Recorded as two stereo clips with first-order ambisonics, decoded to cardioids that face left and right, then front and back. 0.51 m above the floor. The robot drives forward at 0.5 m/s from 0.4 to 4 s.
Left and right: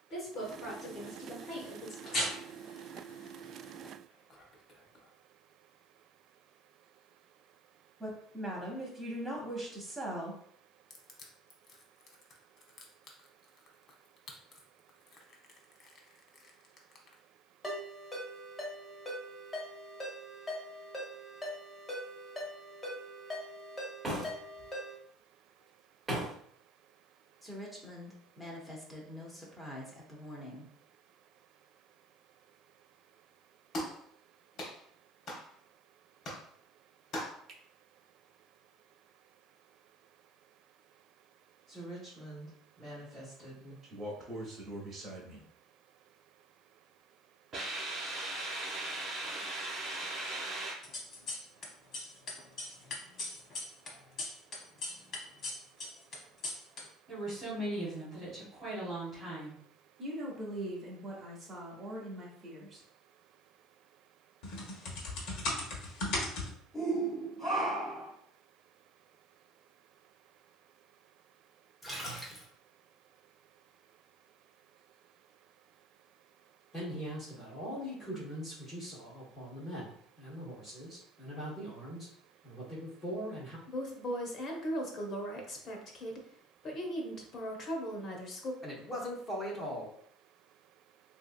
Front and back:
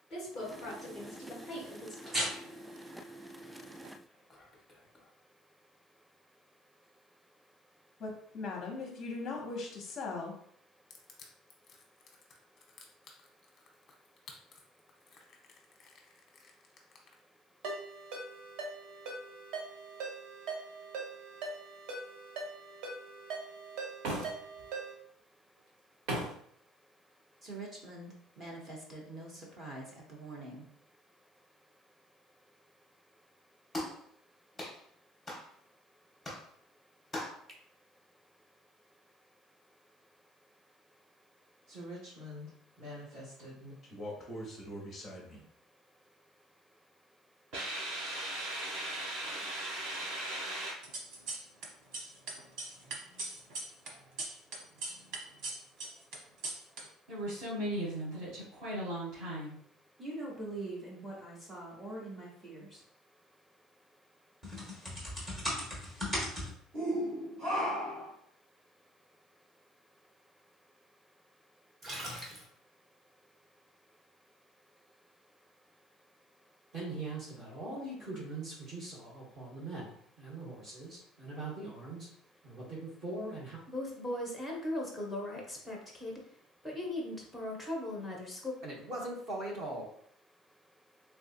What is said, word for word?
This book brought Devan's to the height of his life. But, madam, if you do not wish to sell... Sir Richmond manifested no surprise at the warning. Sir Richmond manifested. She walked towards the door beside me. There were so many of them that it took quite a long time. You don't believe in what I saw or in my fears. Then he asked about all the accoutrements which he saw upon the men, and the horses, and about the arms, and what they were for, and how... Both boys and girls galore, I expect, kid. But you needn't borrow trouble in either school. And it wasn't folly at all.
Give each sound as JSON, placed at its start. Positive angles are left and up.
{"t": 0.1, "sound": "a woman speaking", "azimuth_deg": 45, "distance_m": 1.9}
{"t": 2.0, "sound": "tearing paper", "azimuth_deg": 115, "distance_m": 1.2}
{"t": 4.0, "sound": "whispering", "azimuth_deg": 75, "distance_m": 0.8}
{"t": 8.0, "sound": "a woman speaking", "azimuth_deg": -10, "distance_m": 0.6}
{"t": 10.9, "sound": "crushing", "azimuth_deg": 50, "distance_m": 0.6}
{"t": 17.6, "sound": "a ringtone", "azimuth_deg": 165, "distance_m": 1.0}
{"t": 24.0, "sound": "a door slam", "azimuth_deg": -170, "distance_m": 0.8}
{"t": 27.4, "sound": "a woman speaking", "azimuth_deg": 165, "distance_m": 0.7}
{"t": 33.7, "sound": "a clap", "azimuth_deg": 80, "distance_m": 0.9}
{"t": 37.5, "sound": "a finger snap", "azimuth_deg": -135, "distance_m": 0.7}
{"t": 41.7, "sound": "a woman speaking", "azimuth_deg": 160, "distance_m": 1.7}
{"t": 43.8, "sound": "a man speaking", "azimuth_deg": -90, "distance_m": 0.8}
{"t": 47.5, "sound": "a hiss", "azimuth_deg": -150, "distance_m": 1.7}
{"t": 50.8, "sound": "scissors", "azimuth_deg": 145, "distance_m": 0.8}
{"t": 57.1, "sound": "a woman speaking", "azimuth_deg": -155, "distance_m": 1.9}
{"t": 60.0, "sound": "a woman speaking", "azimuth_deg": -115, "distance_m": 0.9}
{"t": 64.4, "sound": "typing on a keyboard", "azimuth_deg": 105, "distance_m": 1.0}
{"t": 66.7, "sound": "a shout", "azimuth_deg": 165, "distance_m": 1.9}
{"t": 71.8, "sound": "a splash", "azimuth_deg": 175, "distance_m": 0.8}
{"t": 76.7, "sound": "a man speaking", "azimuth_deg": 155, "distance_m": 1.3}
{"t": 83.7, "sound": "a woman speaking", "azimuth_deg": 100, "distance_m": 0.7}
{"t": 88.6, "sound": "a man speaking", "azimuth_deg": 165, "distance_m": 0.8}